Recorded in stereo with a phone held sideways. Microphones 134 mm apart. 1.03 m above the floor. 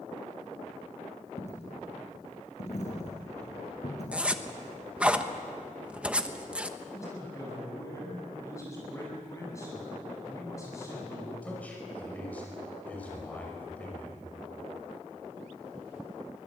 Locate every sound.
1.4 s a dropped coin: 55° left (ahead or behind), 4 m
4.1 s a zipper: 10° right (ahead or behind), 1.0 m
6.9 s a man speaking: 25° left (ahead or behind), 9.5 m
11.4 s a man speaking: 10° left (ahead or behind), 5.5 m